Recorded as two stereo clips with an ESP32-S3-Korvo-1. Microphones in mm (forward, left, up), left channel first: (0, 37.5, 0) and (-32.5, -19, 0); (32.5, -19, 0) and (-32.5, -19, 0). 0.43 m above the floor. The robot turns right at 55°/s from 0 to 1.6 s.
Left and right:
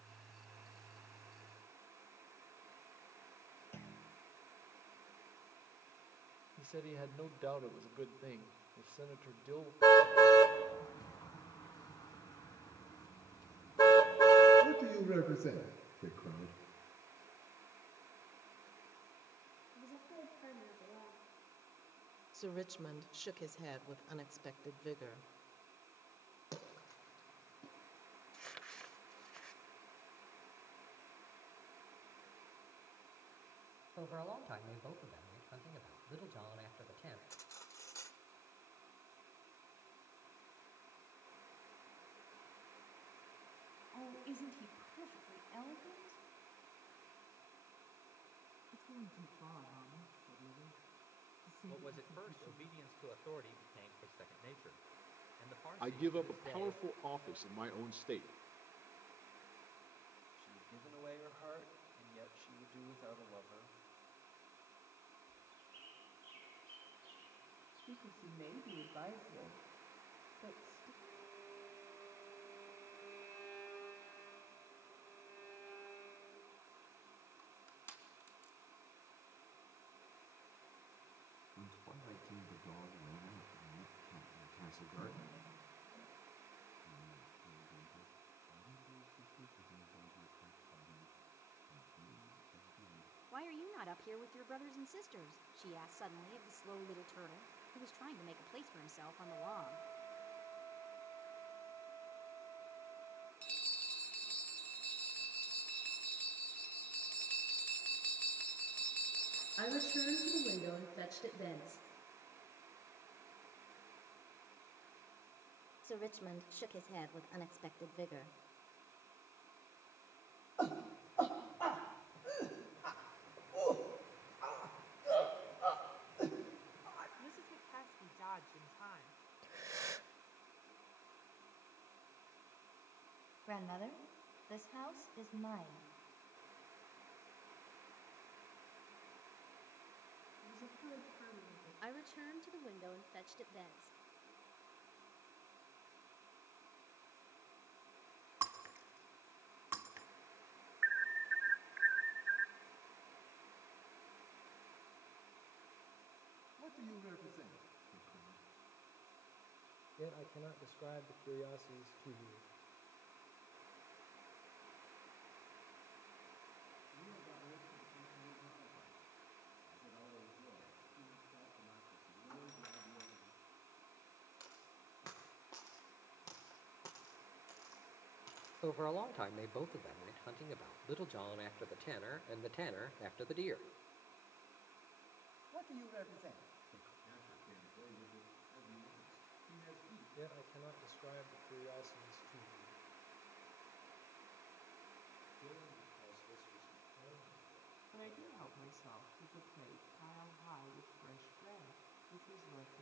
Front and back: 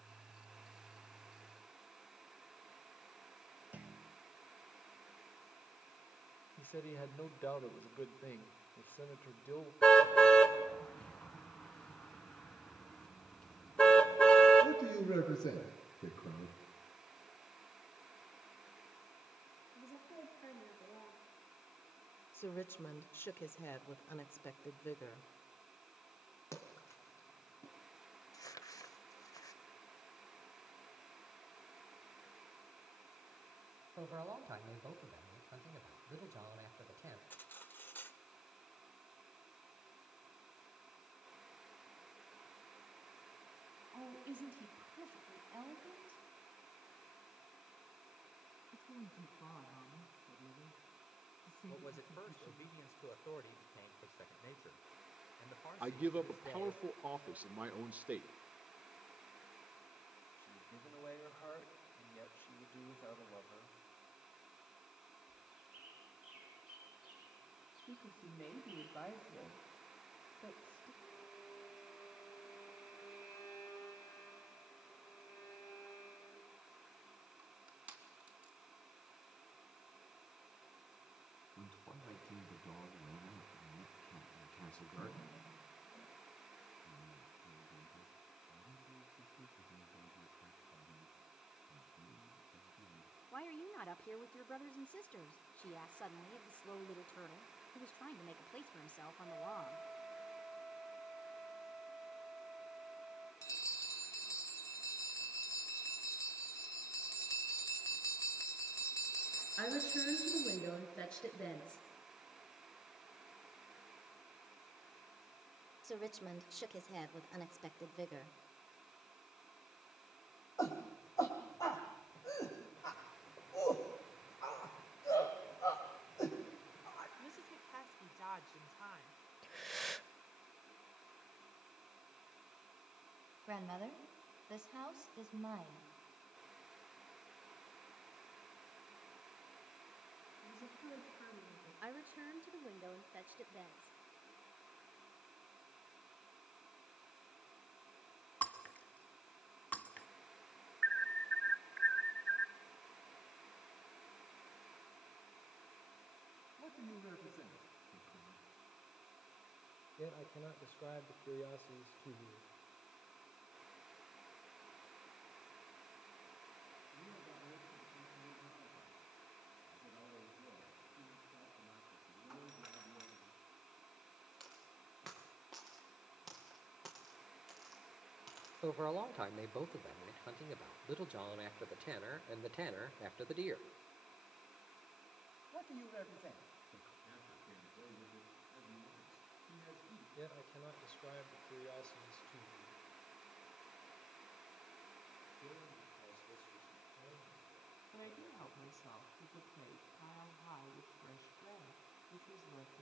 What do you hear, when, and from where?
3.7 s a clunk: 115° left, 1.2 m
6.6 s a man speaking: 55° right, 1.3 m
9.8 s a car horn: 75° left, 2.5 m
14.6 s a man speaking: 15° left, 8.5 m
19.8 s a woman speaking: 45° left, 8 m
22.3 s a woman speaking: 25° right, 1.3 m
26.5 s a splash: 40° left, 4 m
28.3 s crumpling: 20° right, 0.8 m
34.0 s a man speaking: 175° right, 1.6 m
37.3 s cutlery clinking: 50° left, 0.7 m
43.9 s a woman speaking: 120° left, 3 m
48.7 s a woman speaking: 70° right, 4.5 m
51.7 s a man speaking: 5° left, 1.4 m
55.8 s a man speaking: 150° right, 0.8 m
60.4 s a man speaking: 55° right, 2.5 m
65.3 s a bird: 105° left, 7.5 m
67.9 s a woman speaking: 75° right, 1.8 m
71.0 s a violin: 10° left, 7.5 m
77.4 s crushing: 110° left, 3.5 m
81.6 s a man speaking: 70° left, 3.5 m
85.0 s a running tap: 20° left, 6.5 m
86.8 s a man speaking: 15° left, 2.5 m
93.3 s a woman speaking: 35° right, 0.8 m
99.2 s a flute: 90° left, 10 m
103.4 s a bell: 5° right, 2.5 m
109.6 s a woman speaking: 70° left, 6.5 m
115.8 s a woman speaking: 85° left, 1.2 m
120.6 s a shout: 5° left, 2.5 m
127.2 s a woman speaking: 95° left, 1.0 m
129.4 s breathing: 90° right, 0.6 m
133.5 s a woman speaking: 105° left, 2.5 m
140.4 s a woman speaking: 45° left, 5.5 m
141.8 s a woman speaking: 175° left, 1.0 m
148.4 s breaking glass: 70° right, 1.6 m
150.8 s an alarm: 55° right, 0.5 m
156.6 s a man speaking: 40° right, 4 m
160.0 s a man speaking: 45° left, 1.3 m
166.9 s a man speaking: 100° left, 5.5 m
172.3 s a doorbell: 95° left, 6.5 m
174.4 s a dropped coin: 85° left, 5 m
178.6 s a man speaking: 115° left, 1.0 m
185.5 s a man speaking: 60° right, 2.5 m
187.0 s a man speaking: 95° left, 7.5 m
190.2 s a man speaking: 70° left, 1.9 m
195.4 s a man speaking: 65° left, 8.5 m
197.9 s a woman speaking: 25° left, 3.5 m